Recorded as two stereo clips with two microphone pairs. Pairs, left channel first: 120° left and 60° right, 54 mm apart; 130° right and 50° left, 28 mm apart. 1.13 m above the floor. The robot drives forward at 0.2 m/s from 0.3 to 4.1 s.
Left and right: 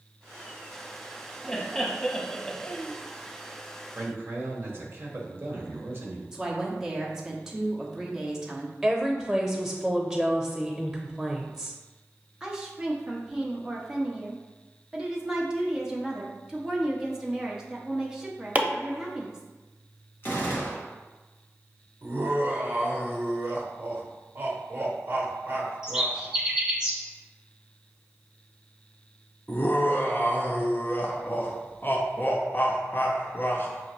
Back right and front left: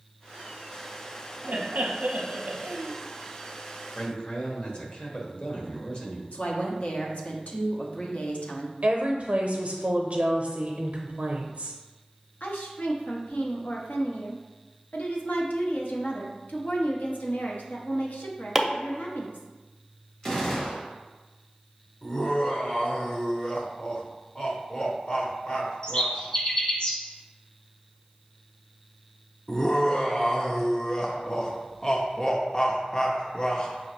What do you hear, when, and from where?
1.4 s laughter: 35° left, 0.8 m; by 3.0 s 55° left, 0.6 m
4.0 s a man speaking: 90° right, 1.2 m; by 6.2 s 95° right, 1.2 m
6.3 s a woman speaking: 130° right, 0.8 m
8.8 s a woman speaking: 25° left, 0.5 m
12.4 s a woman speaking: 130° right, 1.0 m
18.6 s chopping: 30° right, 0.7 m
20.2 s a gunshot: 165° left, 1.3 m
22.0 s laughter: 95° right, 1.1 m
25.8 s a bird: 115° right, 0.8 m
29.5 s laughter: 170° left, 0.5 m